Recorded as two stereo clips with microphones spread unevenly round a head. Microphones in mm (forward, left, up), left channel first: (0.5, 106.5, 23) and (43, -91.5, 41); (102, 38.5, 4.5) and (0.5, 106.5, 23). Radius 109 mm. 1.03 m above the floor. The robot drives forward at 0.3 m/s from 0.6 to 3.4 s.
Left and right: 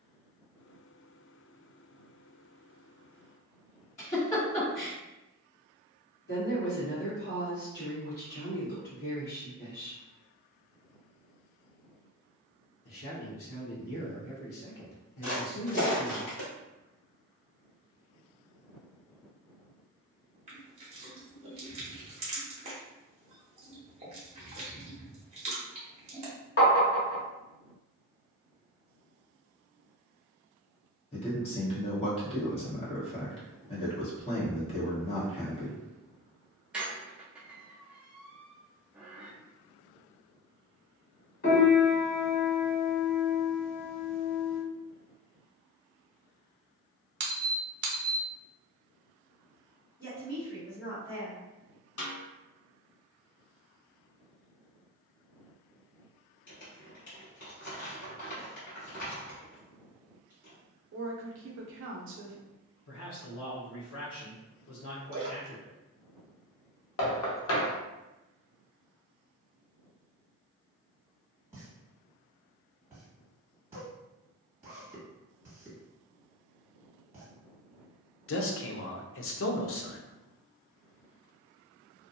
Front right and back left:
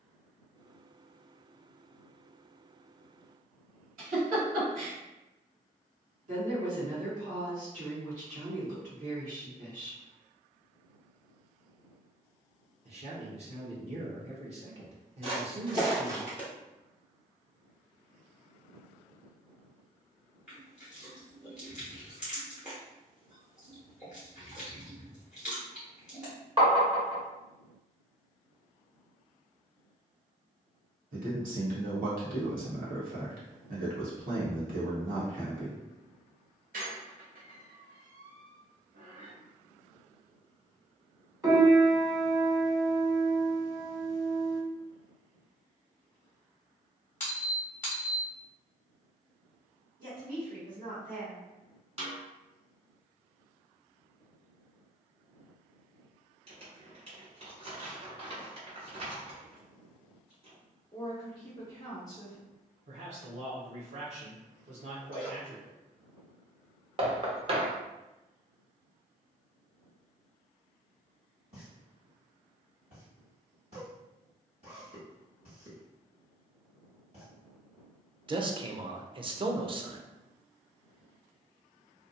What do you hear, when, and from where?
4.0 s a giggle: 155° left, 1.6 m
6.3 s a woman speaking: 140° left, 1.5 m
12.8 s a man speaking: 110° left, 0.8 m
15.2 s footsteps: 155° left, 1.7 m; by 16.5 s 75° left, 1.5 m
20.5 s crushing: 135° right, 0.8 m
26.6 s tapping: 105° left, 1.2 m
31.1 s a man speaking: 165° left, 1.1 m
36.7 s a squeak: 165° right, 0.5 m
41.4 s a piano: 85° left, 1.3 m
47.2 s a squeak: 115° right, 0.6 m
50.0 s a woman speaking: 140° left, 1.8 m
52.0 s a snare drum: 125° left, 1.8 m
56.5 s crumpling: 140° left, 1.5 m
60.9 s a woman speaking: 90° right, 0.6 m
62.9 s a man speaking: 120° left, 0.6 m
65.1 s a splash: 65° right, 0.7 m
67.0 s knocking: 105° left, 0.8 m
71.5 s a pop: 155° right, 1.5 m
78.3 s a man speaking: 95° left, 0.6 m